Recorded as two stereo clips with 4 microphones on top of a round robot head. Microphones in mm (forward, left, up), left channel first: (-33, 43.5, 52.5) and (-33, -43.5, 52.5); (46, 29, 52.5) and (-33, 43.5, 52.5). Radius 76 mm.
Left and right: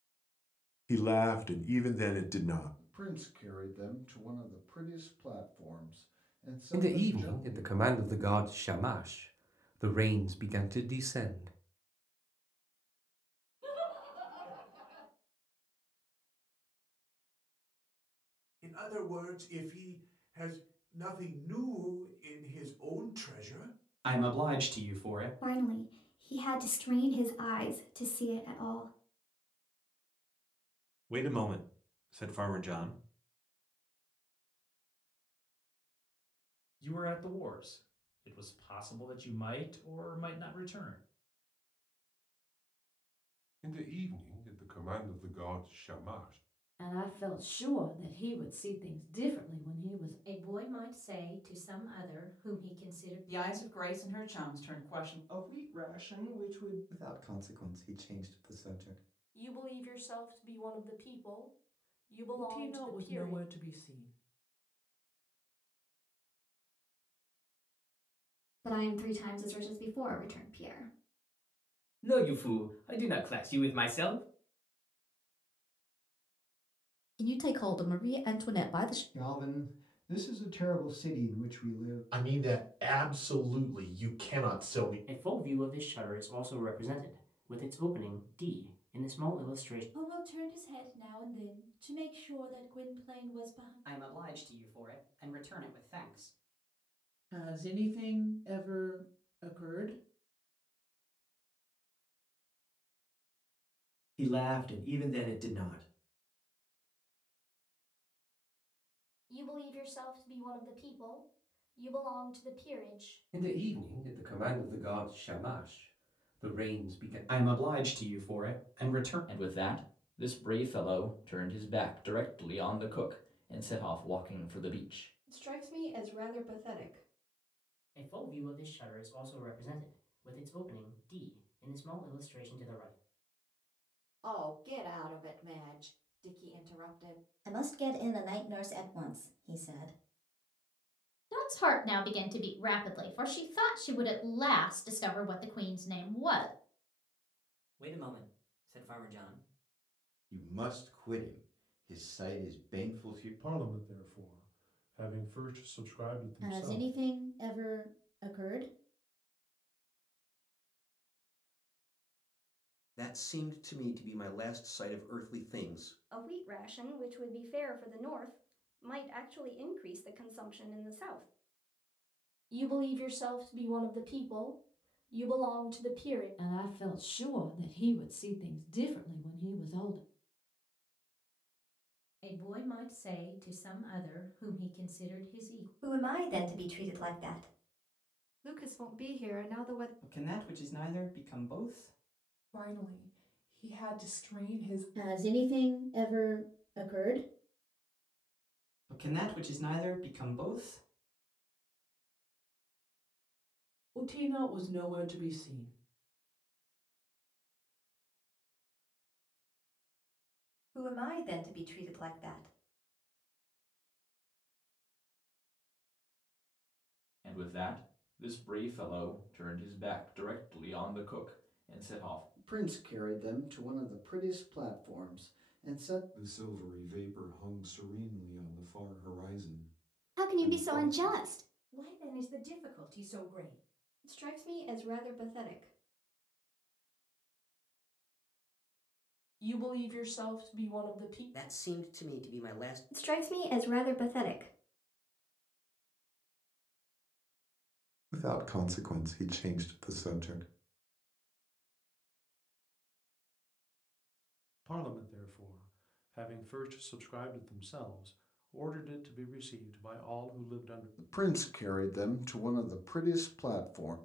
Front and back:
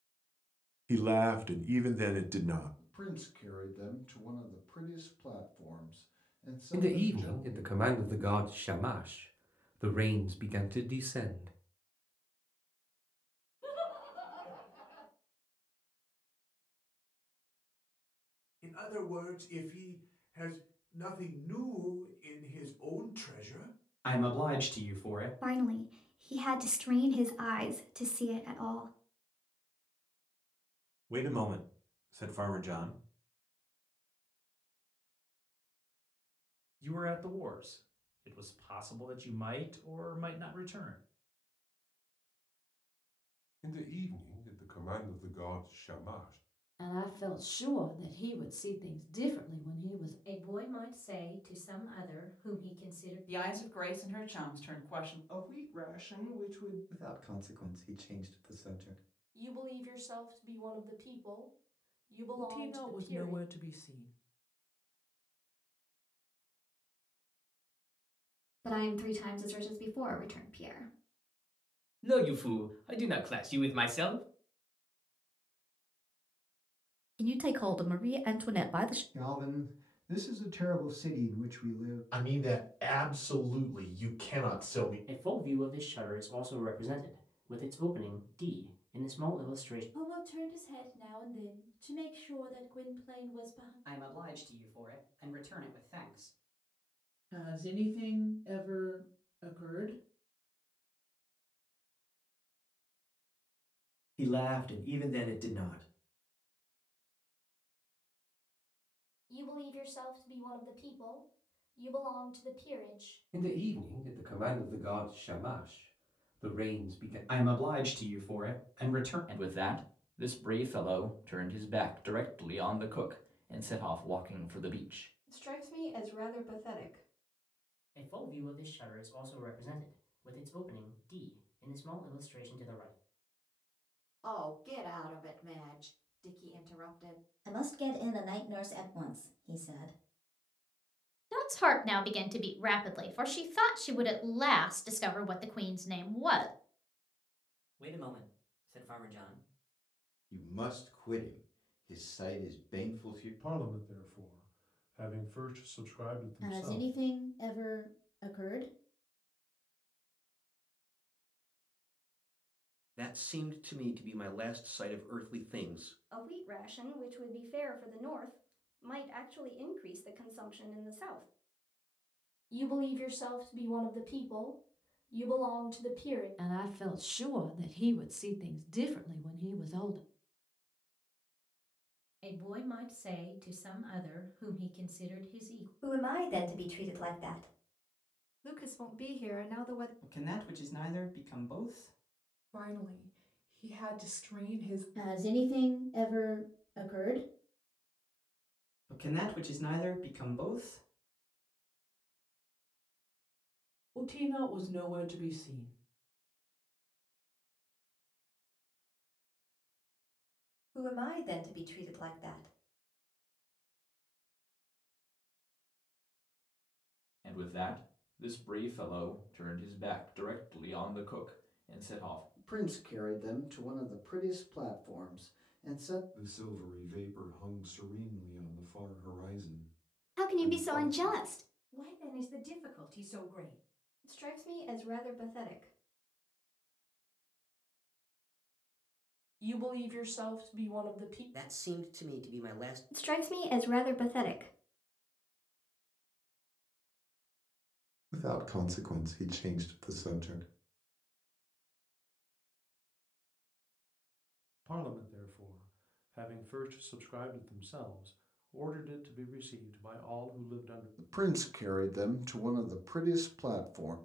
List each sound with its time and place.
0.9 s a man speaking: 130° left, 0.5 m
2.8 s a man speaking: 50° right, 0.8 m
6.7 s a man speaking: 135° right, 0.5 m
13.6 s laughter: 75° right, 2.0 m
18.6 s a man speaking: 65° right, 1.2 m
24.0 s a man speaking: 80° right, 1.0 m
25.4 s a woman speaking: 90° left, 0.8 m
31.1 s a man speaking: 165° right, 0.6 m
36.8 s a man speaking: 115° left, 1.1 m
43.6 s a man speaking: 15° right, 0.6 m
46.8 s a woman speaking: 25° left, 0.8 m
50.2 s a woman speaking: 65° right, 1.2 m
53.3 s a woman speaking: 50° left, 1.3 m
55.3 s a woman speaking: 95° right, 1.8 m
56.9 s a man speaking: 115° right, 1.1 m
59.4 s a woman speaking: 145° left, 0.8 m
62.4 s a woman speaking: 35° left, 0.6 m
68.6 s a woman speaking: 45° left, 0.9 m
72.0 s a man speaking: 95° left, 0.9 m
77.2 s a woman speaking: 100° left, 0.5 m
79.1 s a man speaking: 115° left, 1.2 m
82.1 s a man speaking: 85° right, 1.7 m
85.1 s a man speaking: 150° right, 1.4 m
89.9 s a woman speaking: 75° right, 1.9 m
93.8 s a man speaking: 135° right, 1.5 m
97.3 s a woman speaking: 140° right, 0.8 m
104.2 s a man speaking: 10° left, 0.9 m
109.3 s a woman speaking: straight ahead, 1.0 m
113.3 s a man speaking: 140° right, 1.3 m
117.3 s a man speaking: 120° right, 1.7 m
119.3 s a man speaking: 105° left, 1.1 m
125.3 s a woman speaking: 90° right, 1.6 m
128.0 s a man speaking: 30° left, 1.3 m
134.2 s a woman speaking: 100° right, 1.3 m
137.4 s a woman speaking: 135° right, 1.4 m
141.3 s a woman speaking: 75° left, 0.7 m
147.8 s a man speaking: 125° right, 1.3 m
150.3 s a man speaking: 50° right, 0.6 m
153.4 s a man speaking: 105° right, 1.6 m
156.4 s a woman speaking: 50° right, 0.6 m
163.0 s a man speaking: 110° left, 0.6 m
166.1 s a woman speaking: 145° right, 0.8 m
172.5 s a woman speaking: 70° right, 1.5 m
176.4 s a woman speaking: 85° left, 0.7 m
182.2 s a woman speaking: 110° left, 0.8 m
185.8 s a woman speaking: 75° right, 1.8 m
188.4 s a woman speaking: 40° right, 0.5 m
190.0 s a man speaking: 35° left, 1.4 m
192.5 s a woman speaking: 105° left, 1.1 m
194.9 s a woman speaking: 90° right, 1.2 m
198.9 s a man speaking: 75° right, 1.9 m
203.9 s a woman speaking: 135° right, 1.7 m
210.8 s a woman speaking: 15° left, 1.2 m
217.2 s a man speaking: 15° left, 0.8 m
222.4 s a man speaking: 105° right, 1.2 m
226.1 s a man speaking: 120° right, 1.3 m
230.2 s a woman speaking: 95° right, 0.5 m
231.7 s a woman speaking: 105° right, 0.9 m
234.0 s a woman speaking: 80° right, 1.2 m
239.4 s a woman speaking: 120° left, 1.1 m
241.3 s a man speaking: 135° left, 0.6 m
242.9 s a woman speaking: 45° left, 0.6 m
248.1 s a man speaking: 145° right, 0.7 m
254.7 s a man speaking: 165° left, 0.6 m
261.0 s a man speaking: 135° left, 0.5 m